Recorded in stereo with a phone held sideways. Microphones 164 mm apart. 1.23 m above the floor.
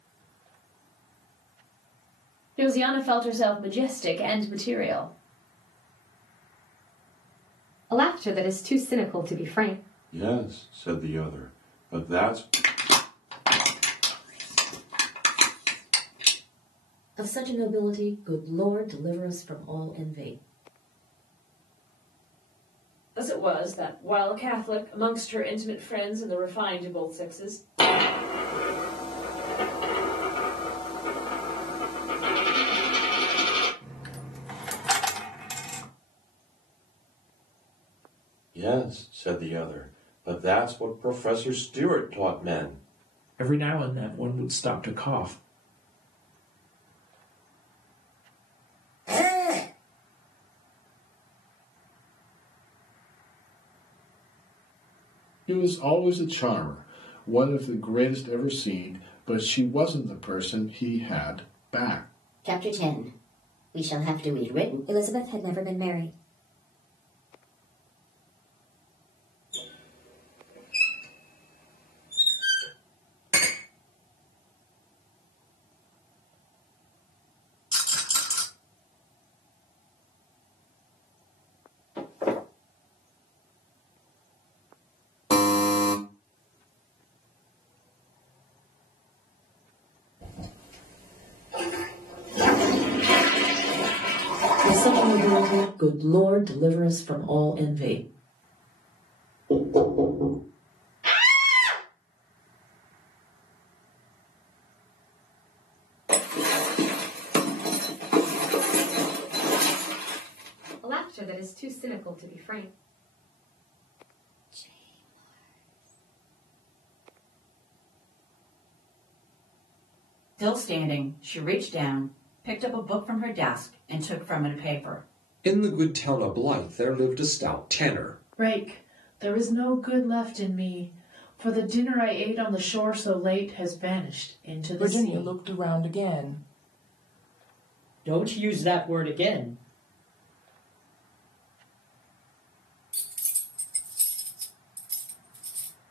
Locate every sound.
2.6 s a woman speaking: 55° right (ahead or behind), 0.9 m
7.9 s a woman speaking: 10° right (ahead or behind), 1.8 m
10.1 s a man speaking: 20° right (ahead or behind), 0.9 m
12.5 s crushing: 40° left (ahead or behind), 0.8 m
17.2 s a woman speaking: 75° right (ahead or behind), 0.8 m
23.2 s a woman speaking: 65° left (ahead or behind), 1.0 m
27.8 s a dropped coin: 30° left (ahead or behind), 0.5 m
33.8 s a dropped coin: centre (ahead or behind), 0.6 m
38.5 s a man speaking: 55° right (ahead or behind), 1.3 m
43.4 s a man speaking: 60° right (ahead or behind), 0.7 m
49.1 s a squeak: 10° right (ahead or behind), 0.7 m
55.5 s a man speaking: 35° left (ahead or behind), 0.6 m
62.5 s a woman speaking: 45° right (ahead or behind), 1.2 m
64.9 s a woman speaking: 20° right (ahead or behind), 0.5 m
69.5 s a squeak: 70° left (ahead or behind), 0.6 m
73.3 s a clink: 15° right (ahead or behind), 0.7 m
77.7 s a rattle: 5° right (ahead or behind), 1.8 m
82.0 s footsteps: 10° right (ahead or behind), 1.6 m
85.3 s a buzzer: 35° left (ahead or behind), 1.0 m
90.2 s a toilet flushing: 60° right (ahead or behind), 1.1 m
94.7 s a woman speaking: 55° right (ahead or behind), 1.3 m
99.5 s knocking: 65° right (ahead or behind), 0.5 m
101.0 s a scream: 50° right (ahead or behind), 1.0 m
106.1 s dishes clattering: 75° right (ahead or behind), 0.8 m
110.8 s a woman speaking: 60° right (ahead or behind), 0.9 m
114.5 s whispering: 55° right (ahead or behind), 0.9 m
120.4 s a woman speaking: 70° right (ahead or behind), 1.6 m
125.5 s a man speaking: 65° right (ahead or behind), 0.6 m
128.4 s a woman speaking: 65° right (ahead or behind), 1.6 m
134.8 s a woman speaking: 30° left (ahead or behind), 0.5 m
138.1 s a woman speaking: 50° right (ahead or behind), 0.9 m
142.9 s keys jangling: 70° right (ahead or behind), 0.6 m